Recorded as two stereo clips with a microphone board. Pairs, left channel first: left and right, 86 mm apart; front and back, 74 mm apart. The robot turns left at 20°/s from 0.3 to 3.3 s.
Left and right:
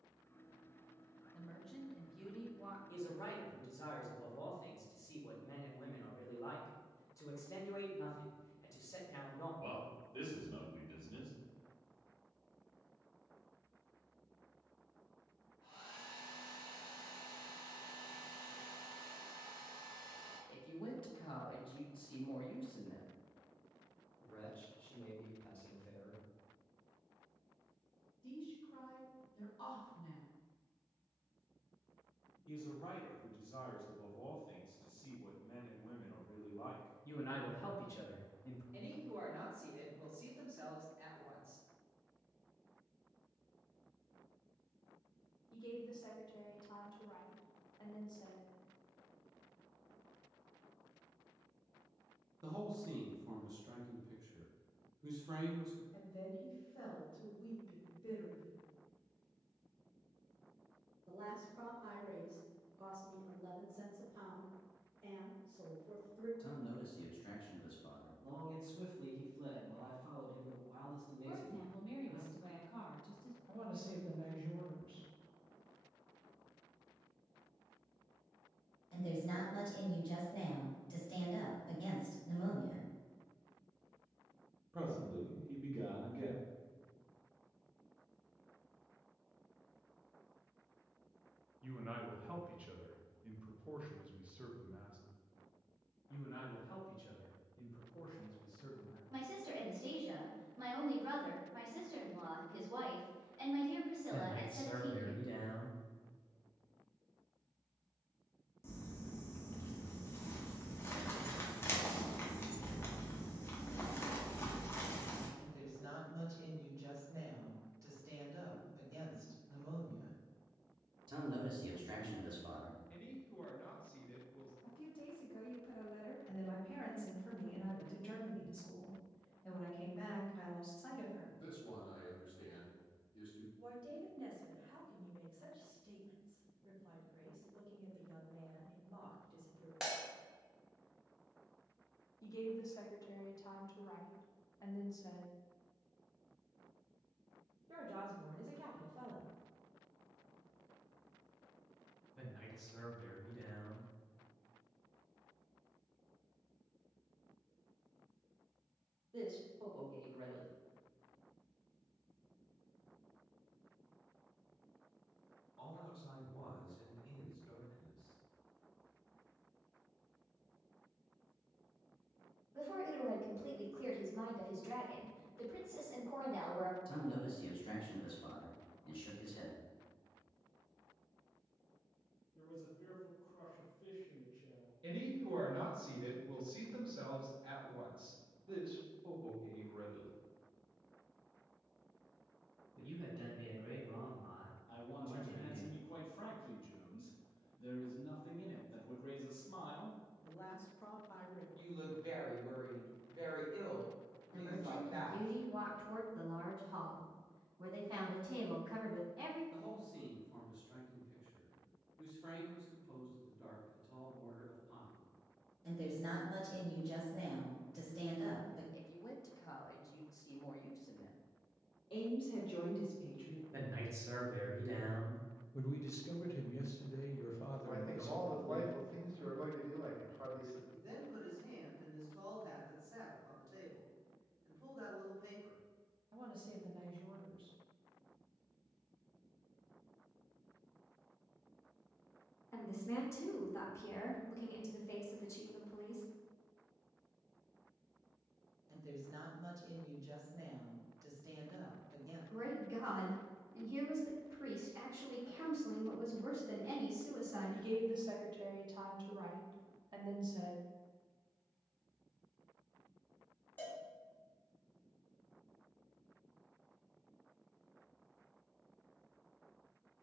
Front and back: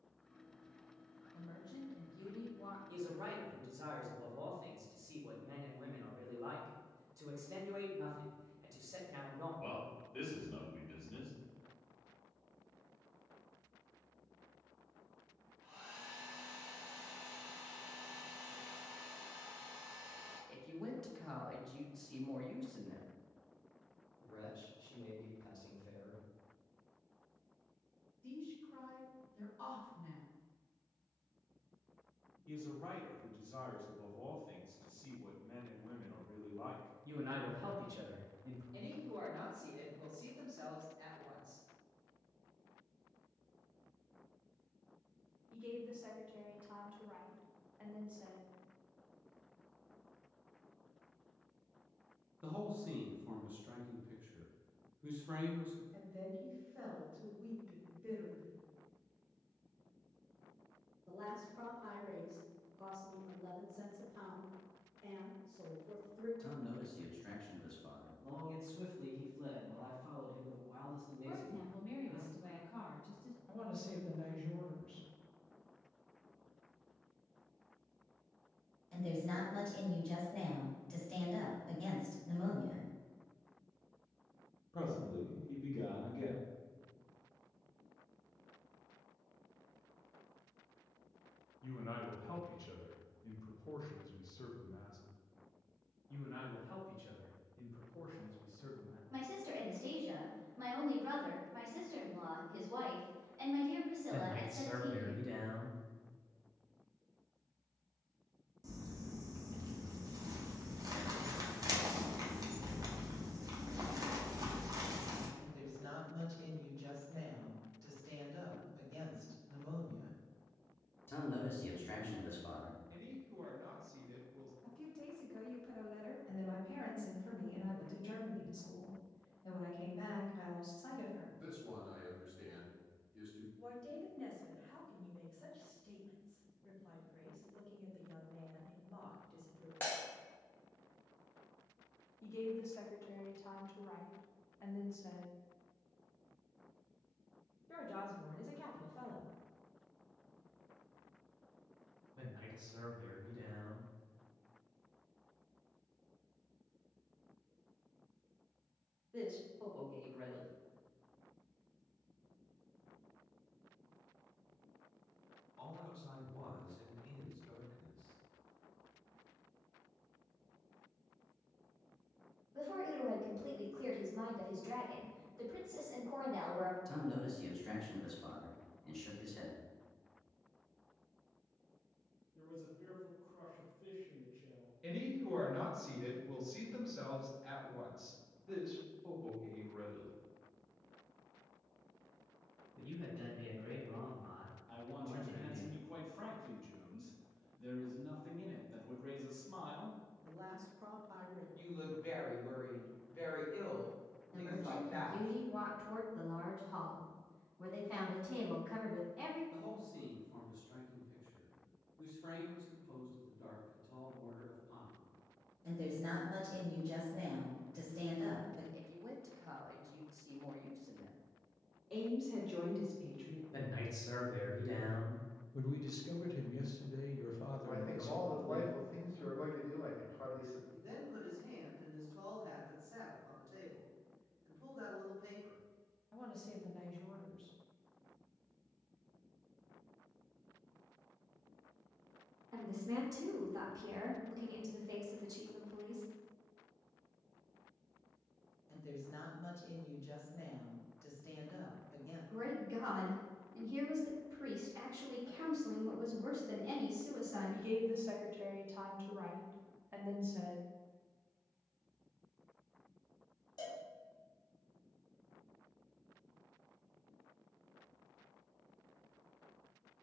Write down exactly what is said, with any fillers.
Emerging in beauty? Why? He's a writer who desires above all things to see what men and women are really like, to extenuate nothing, and to set down no— Well, this is an ugly business. If you went to college, you'd see more use in them. Wretch, she may be passing fair. Dee, she cried, they're off now. He is a writer who desires above all things to see what men and women are really like. You and I will help each other improve. Any who are not seated will seat themselves at once. He gave the secretary time to write, and then said, The whole scene formed a striking picture, whose frame was— And then he fell to weeping bitterly. The last crop I raised cost me eleven cents a pound and sold for thirteen. Tom noticed the abstraction of his father. Long and swiftly he fled, while I followed him in the wildest amazement. For example, Mary went to buy a car just as— I want to save the Najors. And there's not much in you just now to stand up against pneumonia. Presently he began again. You and I will help each other in proportion as we serve the masses. You and I will help each other in proportion as we serve the masses. My sister Anastasia, my only brother, my sister-in-law, his wife, and my dear Priscilla at seventeen— Start bearing down. And there's not much in you just now to stand up against pneumonia. Tom noticed the abstraction of his father. Any who are not seated will— A few days ago you put a letter— And then my parents sent for me and I went to Germany to school. And when I came back, I lost sight of her. This one, I understand, is to— Why, David Nesbitt, how can you make such statements? Replied Grace, looking at the young man in mock disapproval. He gave the secretary time to write, and then said, George Osborne is a capital fellow. The night, sir, bear me down. This Popo gave readily. All outside was and is darkness. Before Udo had completely cleared his mind of his dragon, the princess and Coronel were— Tom noticed the abstraction of his father and shook his head. There was a fearful crush of fish in the channel. Any who are not seated will seat themselves at once. This Popo gave readily. But you have done me a great wrong, Ma. I want what you to answer me quite frankly, Jones. There is nothing in it that would raise a smile. The last crop I raised— You look very worried, very ill. Emergent like that. and Beauty walked toward the large hall, where they found a table covered with every— The whole scene formed a striking picture, whose frame was composed of the dark but tall border of pine. And there's not much in you just now to stand up. If you went to college, you'd see more use in them. Ames had joined his patron— The night, sir, bear me down. When we discovered him yesterday, your father— When I think of all the delightful things you are going to do, I can hardly sit— He then put his hand in his tall hat that sat upon the table, and pulled out a little paper. I want to save the Najors. And this man too, thought Pierre, looking into the face of the chief of police. And there's not much in you just now to stand up against— Great God! And here was the priest actually counseling what was worse than any suicide. He gave the secretary time to write, and then said,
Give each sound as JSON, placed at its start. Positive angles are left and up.
{"t": 1.3, "sound": "a woman speaking", "azimuth_deg": 10, "distance_m": 0.6}
{"t": 2.9, "sound": "a man speaking", "azimuth_deg": 145, "distance_m": 0.9}
{"t": 9.6, "sound": "a man speaking", "azimuth_deg": -85, "distance_m": 1.8}
{"t": 15.6, "sound": "a hair dryer", "azimuth_deg": 105, "distance_m": 1.7}
{"t": 20.5, "sound": "a woman speaking", "azimuth_deg": 85, "distance_m": 0.8}
{"t": 24.2, "sound": "a man speaking", "azimuth_deg": 15, "distance_m": 1.1}
{"t": 28.2, "sound": "a woman speaking", "azimuth_deg": 70, "distance_m": 1.4}
{"t": 32.5, "sound": "a man speaking", "azimuth_deg": 65, "distance_m": 1.3}
{"t": 37.0, "sound": "a man speaking", "azimuth_deg": 145, "distance_m": 0.5}
{"t": 38.7, "sound": "a woman speaking", "azimuth_deg": -155, "distance_m": 1.0}
{"t": 45.5, "sound": "a woman speaking", "azimuth_deg": 110, "distance_m": 0.7}
{"t": 52.4, "sound": "a man speaking", "azimuth_deg": -115, "distance_m": 0.6}
{"t": 55.9, "sound": "a woman speaking", "azimuth_deg": 110, "distance_m": 1.3}
{"t": 61.1, "sound": "a woman speaking", "azimuth_deg": -120, "distance_m": 1.7}
{"t": 66.4, "sound": "a man speaking", "azimuth_deg": 80, "distance_m": 0.9}
{"t": 68.2, "sound": "a man speaking", "azimuth_deg": -125, "distance_m": 0.9}
{"t": 71.2, "sound": "a woman speaking", "azimuth_deg": 65, "distance_m": 0.8}
{"t": 73.5, "sound": "a woman speaking", "azimuth_deg": -80, "distance_m": 0.9}
{"t": 78.9, "sound": "a woman speaking", "azimuth_deg": 80, "distance_m": 1.5}
{"t": 84.7, "sound": "a man speaking", "azimuth_deg": -25, "distance_m": 0.7}
{"t": 91.6, "sound": "a man speaking", "azimuth_deg": -20, "distance_m": 0.5}
{"t": 96.1, "sound": "a man speaking", "azimuth_deg": 50, "distance_m": 1.1}
{"t": 99.1, "sound": "a woman speaking", "azimuth_deg": -135, "distance_m": 1.5}
{"t": 104.1, "sound": "a man speaking", "azimuth_deg": 90, "distance_m": 0.8}
{"t": 108.6, "sound": "crumpling", "azimuth_deg": 150, "distance_m": 0.6}
{"t": 115.4, "sound": "a woman speaking", "azimuth_deg": -140, "distance_m": 1.4}
{"t": 121.1, "sound": "a man speaking", "azimuth_deg": -60, "distance_m": 1.0}
{"t": 122.9, "sound": "a woman speaking", "azimuth_deg": 160, "distance_m": 0.6}
{"t": 124.6, "sound": "a woman speaking", "azimuth_deg": 80, "distance_m": 0.9}
{"t": 126.2, "sound": "a woman speaking", "azimuth_deg": 10, "distance_m": 1.2}
{"t": 131.4, "sound": "a man speaking", "azimuth_deg": 100, "distance_m": 1.3}
{"t": 133.6, "sound": "a woman speaking", "azimuth_deg": -80, "distance_m": 1.6}
{"t": 139.8, "sound": "breaking glass", "azimuth_deg": -15, "distance_m": 0.9}
{"t": 142.2, "sound": "a woman speaking", "azimuth_deg": 45, "distance_m": 0.5}
{"t": 147.7, "sound": "a woman speaking", "azimuth_deg": -65, "distance_m": 0.6}
{"t": 152.2, "sound": "a man speaking", "azimuth_deg": 175, "distance_m": 1.0}
{"t": 159.1, "sound": "a man speaking", "azimuth_deg": -110, "distance_m": 1.2}
{"t": 165.6, "sound": "a man speaking", "azimuth_deg": 80, "distance_m": 1.4}
{"t": 172.5, "sound": "a woman speaking", "azimuth_deg": -145, "distance_m": 1.6}
{"t": 176.8, "sound": "a man speaking", "azimuth_deg": 85, "distance_m": 1.0}
{"t": 182.3, "sound": "a man speaking", "azimuth_deg": 55, "distance_m": 0.9}
{"t": 184.8, "sound": "a woman speaking", "azimuth_deg": -95, "distance_m": 1.2}
{"t": 188.5, "sound": "a man speaking", "azimuth_deg": -95, "distance_m": 1.3}
{"t": 192.8, "sound": "a man speaking", "azimuth_deg": -120, "distance_m": 1.6}
{"t": 194.7, "sound": "a man speaking", "azimuth_deg": 85, "distance_m": 0.9}
{"t": 200.2, "sound": "a woman speaking", "azimuth_deg": 145, "distance_m": 0.6}
{"t": 201.6, "sound": "a woman speaking", "azimuth_deg": -65, "distance_m": 1.2}
{"t": 204.3, "sound": "a woman speaking", "azimuth_deg": -100, "distance_m": 1.7}
{"t": 209.5, "sound": "a man speaking", "azimuth_deg": -10, "distance_m": 0.8}
{"t": 215.6, "sound": "a woman speaking", "azimuth_deg": -135, "distance_m": 0.9}
{"t": 218.7, "sound": "a woman speaking", "azimuth_deg": 140, "distance_m": 0.6}
{"t": 221.9, "sound": "a woman speaking", "azimuth_deg": 95, "distance_m": 1.2}
{"t": 223.5, "sound": "a man speaking", "azimuth_deg": -35, "distance_m": 0.8}
{"t": 225.5, "sound": "a man speaking", "azimuth_deg": 35, "distance_m": 0.5}
{"t": 227.6, "sound": "a man speaking", "azimuth_deg": -50, "distance_m": 0.9}
{"t": 230.7, "sound": "a man speaking", "azimuth_deg": -135, "distance_m": 1.8}
{"t": 236.1, "sound": "a woman speaking", "azimuth_deg": -85, "distance_m": 0.9}
{"t": 242.5, "sound": "a woman speaking", "azimuth_deg": 145, "distance_m": 0.8}
{"t": 248.7, "sound": "a woman speaking", "azimuth_deg": -50, "distance_m": 0.8}
{"t": 252.3, "sound": "a woman speaking", "azimuth_deg": -140, "distance_m": 1.9}
{"t": 257.5, "sound": "a woman speaking", "azimuth_deg": -120, "distance_m": 0.7}
{"t": 263.6, "sound": "a cowbell", "azimuth_deg": 20, "distance_m": 0.8}